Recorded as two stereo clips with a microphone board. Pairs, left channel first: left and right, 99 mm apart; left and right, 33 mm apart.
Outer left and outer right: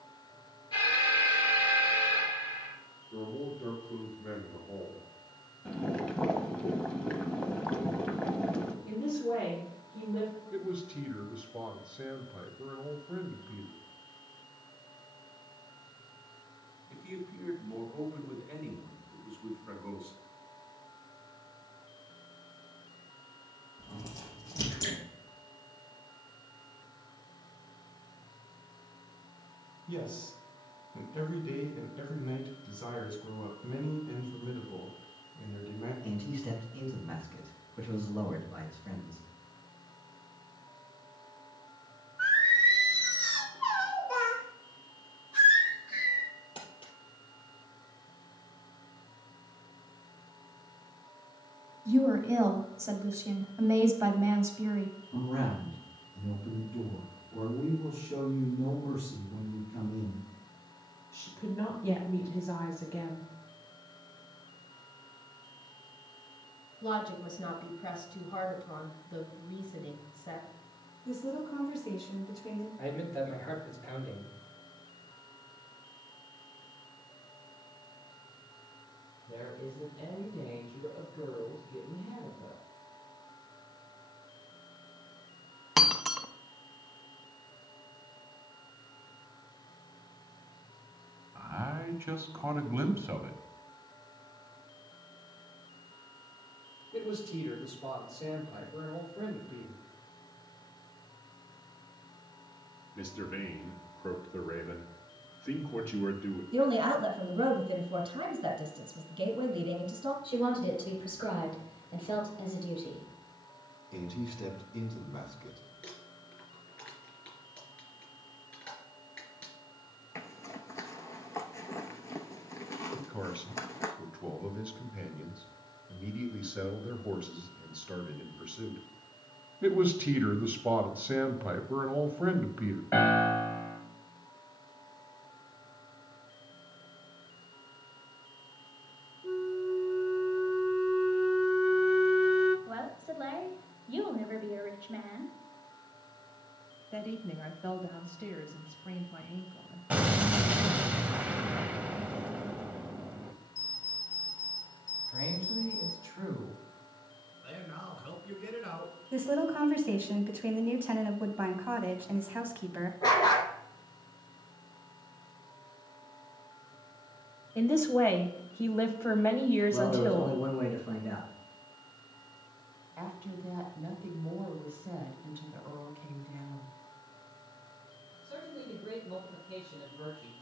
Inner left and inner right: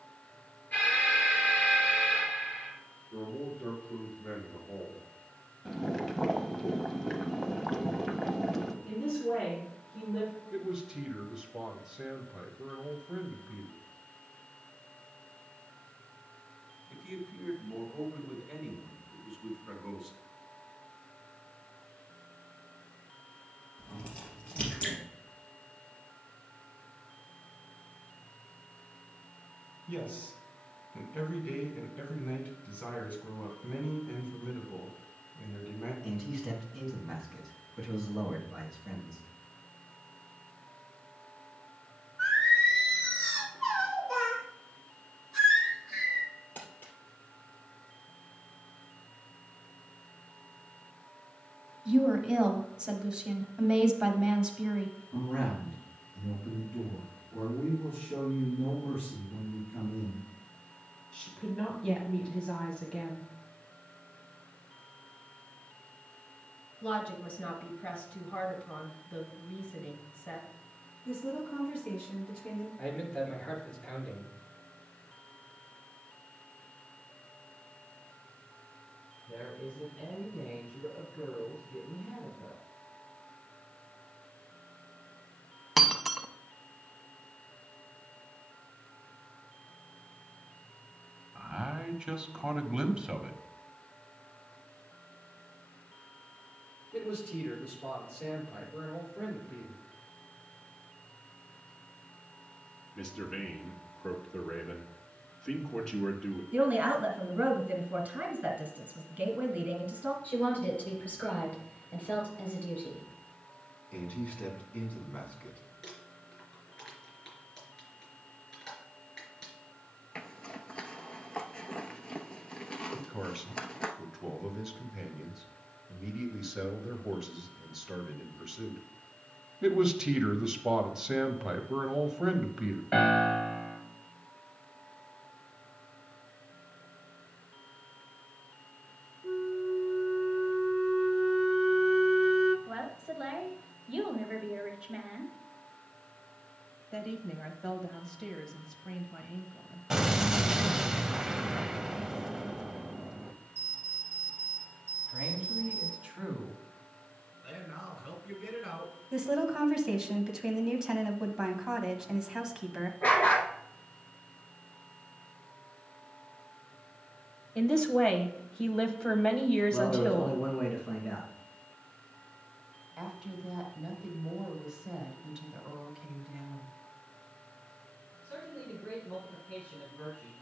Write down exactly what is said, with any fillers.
There were more dark-clothed men in the hall. In this way, he lived. It was Teeter, the spotted sandpiper, an old friend of Peter. If he appeared more open with anyone, it was with Fragoso. Yes, and every day and every night desires grow up, many and formidable in their demand. And he stepped into the basket, which was lowered by his friends. You are ill, said Lucien, amazed by the man's fury. Come round and open the door, or we will show you no mercy when we come in. She could not yet meet his eyes again. Logic must not be pressed too hard upon, the reasoning said. This little conversation between the... I admit that my heart was pounding. There isn't any danger of girls getting ahead of her. I just caught a glimpse of it. It was Teeter, the spotted sandpiper, an old friend of Peter. Mister Vane, croaked the raven, think what you are doing. The only outlet from the road within four times that distance was the gateway leading into Stock. She wanted it to be prescribed, and felt as a duty. And he stepped into the basket. Carson, with twelve of his companions, immediately saddled their horses and started in pursuit. It was Teeter, the spotted sandpiper, an old friend of Peter. Well, said Larry, you'll never be a rich man. That evening I fell downstairs and sprained my ankle. Strangely, it's true. Then I'll help you get it out. This little conversation between the new tenant of Woodbine Cottage and his housekeeper. In this way, he lived for many years well, until... There was only one way to find out. After that, nothing more was said until the Earl came down. Certainly the great multiplication of virtue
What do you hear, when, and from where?
0.7 s an alarm: 50° left (ahead or behind), 3.5 m
3.1 s a man speaking: 25° left (ahead or behind), 3.5 m
5.7 s boiling: 10° left (ahead or behind), 0.9 m
8.8 s a woman speaking: 40° left (ahead or behind), 3.5 m
10.5 s a man speaking: 10° right (ahead or behind), 1.0 m
16.9 s a man speaking: centre (ahead or behind), 1.7 m
23.8 s a crack: 35° left (ahead or behind), 3 m
29.9 s a man speaking: 50° left (ahead or behind), 2.5 m
36.0 s a man speaking: 15° left (ahead or behind), 2.5 m
42.2 s singing: 15° left (ahead or behind), 3 m
46.5 s crumpling: 60° left (ahead or behind), 2.5 m
51.9 s a woman speaking: 25° right (ahead or behind), 1.3 m
55.1 s a man speaking: 35° left (ahead or behind), 4 m
61.1 s a woman speaking: 25° left (ahead or behind), 1.3 m
66.8 s a woman speaking: 50° left (ahead or behind), 1.9 m
71.0 s a woman speaking: 40° left (ahead or behind), 4.5 m
72.8 s a man speaking: 25° left (ahead or behind), 4 m
79.3 s a woman speaking: 55° left (ahead or behind), 3 m
85.8 s breaking glass: centre (ahead or behind), 0.6 m
91.3 s a man speaking: 25° right (ahead or behind), 1.0 m
96.9 s a man speaking: 40° left (ahead or behind), 5 m
103.0 s a man speaking: 25° left (ahead or behind), 1.3 m
106.5 s a woman speaking: 55° right (ahead or behind), 2.5 m
110.2 s a woman speaking: 50° left (ahead or behind), 3.5 m
113.9 s a man speaking: 45° left (ahead or behind), 1.9 m
115.8 s crumpling: 15° left (ahead or behind), 4 m
120.2 s a zipper: 30° left (ahead or behind), 0.8 m
122.9 s a man speaking: 10° right (ahead or behind), 1.2 m
129.6 s a man speaking: 20° right (ahead or behind), 1.0 m
132.9 s a piano: 25° left (ahead or behind), 1.6 m
139.2 s a flute: 5° right (ahead or behind), 0.6 m
142.7 s a woman speaking: 15° right (ahead or behind), 1.3 m
146.9 s a woman speaking: 20° left (ahead or behind), 1.3 m
149.9 s an explosion: 15° right (ahead or behind), 0.6 m
153.6 s an alarm clock: 45° left (ahead or behind), 4.5 m
155.1 s a man speaking: 30° right (ahead or behind), 2 m
157.4 s a man speaking: 5° left (ahead or behind), 3 m
159.1 s a woman speaking: 20° right (ahead or behind), 1.2 m
163.0 s a dog barking: 45° left (ahead or behind), 1.6 m
167.6 s a woman speaking: 25° left (ahead or behind), 1.1 m
169.7 s a man speaking: 25° left (ahead or behind), 3 m
173.0 s a woman speaking: 20° right (ahead or behind), 1.6 m
178.2 s a man speaking: 55° left (ahead or behind), 2.5 m